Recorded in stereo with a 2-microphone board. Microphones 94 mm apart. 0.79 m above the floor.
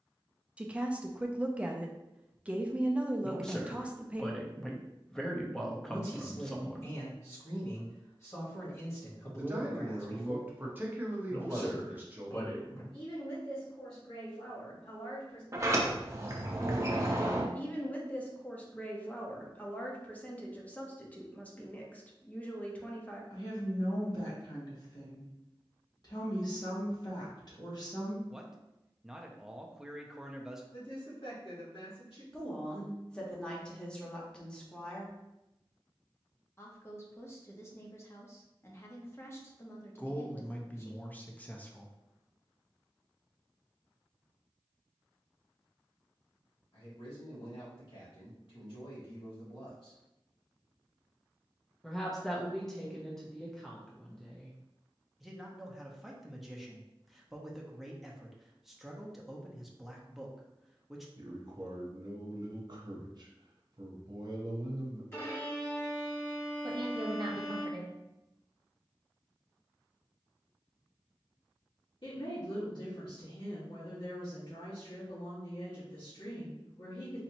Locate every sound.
0.6 s a woman speaking: 15° right (ahead or behind), 0.5 m
3.2 s a man speaking: 5° left (ahead or behind), 0.7 m
5.9 s a man speaking: 30° left (ahead or behind), 1.3 m
9.4 s a man speaking: 20° right (ahead or behind), 0.7 m
11.3 s a man speaking: 40° left (ahead or behind), 1.7 m
12.9 s a woman speaking: 75° left (ahead or behind), 1.7 m
15.5 s a sliding door: 35° right (ahead or behind), 0.7 m
17.5 s a woman speaking: 20° left (ahead or behind), 0.8 m
23.3 s a woman speaking: 45° left (ahead or behind), 1.4 m
28.3 s a man speaking: 5° right (ahead or behind), 0.5 m
30.7 s a woman speaking: 70° left (ahead or behind), 1.8 m
32.3 s a woman speaking: 10° left (ahead or behind), 1.1 m
36.6 s a woman speaking: 30° left (ahead or behind), 0.9 m
40.0 s a man speaking: 15° left (ahead or behind), 0.5 m
46.7 s a man speaking: 65° left (ahead or behind), 1.9 m
51.8 s a woman speaking: 5° left (ahead or behind), 0.6 m
55.2 s a man speaking: 5° right (ahead or behind), 0.7 m
61.2 s a man speaking: 50° right (ahead or behind), 0.9 m
65.1 s a violin: 30° left (ahead or behind), 1.3 m
66.6 s a woman speaking: 50° right (ahead or behind), 1.0 m
72.0 s a woman speaking: 60° left (ahead or behind), 1.4 m